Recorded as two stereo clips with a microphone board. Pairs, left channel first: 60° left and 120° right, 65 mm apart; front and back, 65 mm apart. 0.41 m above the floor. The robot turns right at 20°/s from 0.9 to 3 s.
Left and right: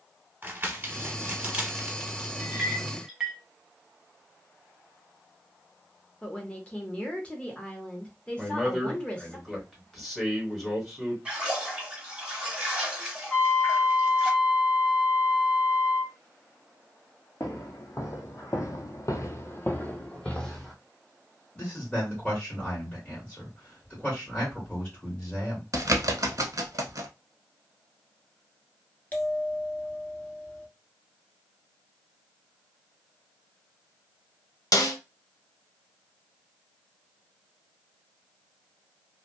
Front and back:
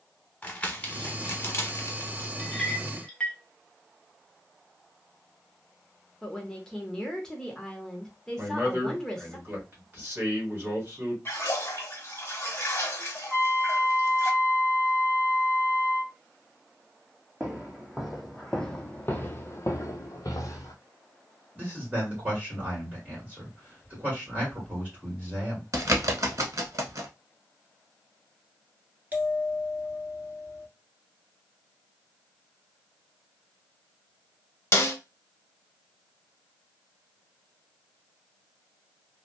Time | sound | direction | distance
0.4 | crumpling | 65° right | 1.1 m
2.4 | a clink | 65° right | 0.8 m
6.2 | a woman speaking | 65° left | 0.8 m
8.4 | a man speaking | 145° left | 1.7 m
11.2 | a splash | 45° right | 1.0 m
13.3 | a trumpet | 125° left | 1.5 m
17.4 | footsteps | 100° left | 1.2 m
21.6 | a man speaking | 125° left | 1.8 m
25.7 | a bird | 145° right | 0.8 m
29.1 | a bell | 120° left | 1.2 m
34.7 | a snare drum | 45° left | 0.8 m